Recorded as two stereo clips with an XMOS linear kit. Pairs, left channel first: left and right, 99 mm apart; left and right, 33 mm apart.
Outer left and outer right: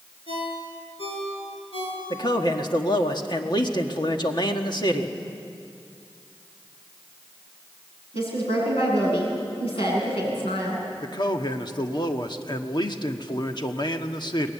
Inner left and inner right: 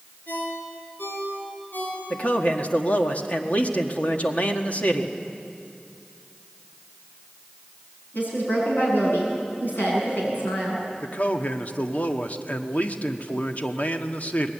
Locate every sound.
0.3 s a ringtone: 65° left (ahead or behind), 6 m
2.1 s a man speaking: 50° left (ahead or behind), 1.6 m
8.1 s a woman speaking: 70° left (ahead or behind), 9 m
11.0 s a man speaking: 45° left (ahead or behind), 1.3 m